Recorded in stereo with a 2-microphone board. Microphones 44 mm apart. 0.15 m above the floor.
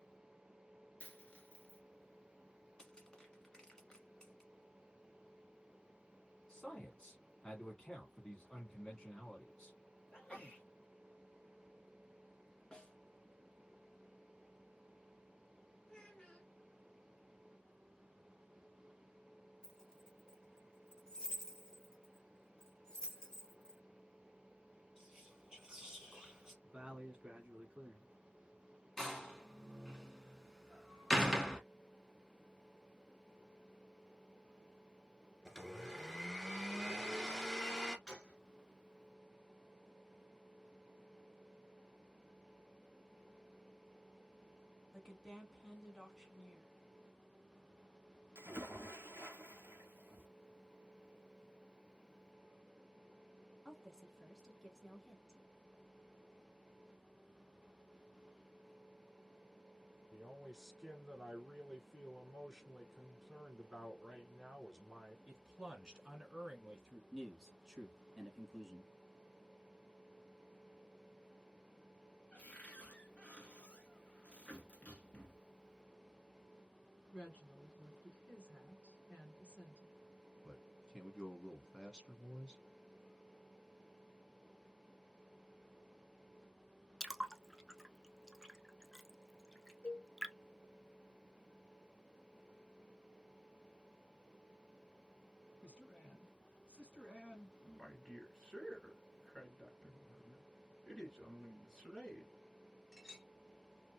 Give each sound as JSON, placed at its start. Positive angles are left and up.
{"t": 1.0, "sound": "a dropped coin", "side_deg": 30, "distance_m": 1.1}
{"t": 2.8, "sound": "crushing", "side_deg": 15, "distance_m": 1.1}
{"t": 6.5, "sound": "a man speaking", "side_deg": 15, "distance_m": 1.7}
{"t": 10.1, "sound": "a sneeze", "side_deg": 30, "distance_m": 1.5}
{"t": 12.7, "sound": "a snare drum", "side_deg": 20, "distance_m": 1.1}
{"t": 15.8, "sound": "a child speaking", "side_deg": 20, "distance_m": 0.9}
{"t": 19.6, "sound": "keys jangling", "side_deg": 20, "distance_m": 1.5}
{"t": 25.0, "sound": "whispering", "side_deg": -15, "distance_m": 1.3}
{"t": 26.6, "sound": "a man speaking", "side_deg": -25, "distance_m": 1.1}
{"t": 29.0, "sound": "a door slam", "side_deg": 10, "distance_m": 1.0}
{"t": 35.5, "sound": "a blender", "side_deg": 10, "distance_m": 1.7}
{"t": 38.1, "sound": "a gunshot", "side_deg": 10, "distance_m": 2.0}
{"t": 44.9, "sound": "a woman speaking", "side_deg": 5, "distance_m": 1.1}
{"t": 48.4, "sound": "a splash", "side_deg": -75, "distance_m": 0.7}
{"t": 53.6, "sound": "a woman speaking", "side_deg": 15, "distance_m": 1.1}
{"t": 60.1, "sound": "a man speaking", "side_deg": 5, "distance_m": 1.7}
{"t": 65.3, "sound": "a man speaking", "side_deg": -15, "distance_m": 1.3}
{"t": 67.1, "sound": "a man speaking", "side_deg": -5, "distance_m": 1.6}
{"t": 72.3, "sound": "a cupboard door", "side_deg": 30, "distance_m": 1.1}
{"t": 77.1, "sound": "a woman speaking", "side_deg": 30, "distance_m": 2.0}
{"t": 80.4, "sound": "a man speaking", "side_deg": 15, "distance_m": 1.0}
{"t": 87.0, "sound": "a splash", "side_deg": -5, "distance_m": 0.6}
{"t": 89.8, "sound": "a cowbell", "side_deg": 35, "distance_m": 1.4}
{"t": 95.6, "sound": "a man speaking", "side_deg": 25, "distance_m": 1.4}
{"t": 97.6, "sound": "a man speaking", "side_deg": 10, "distance_m": 1.8}
{"t": 102.9, "sound": "a clink", "side_deg": -5, "distance_m": 1.3}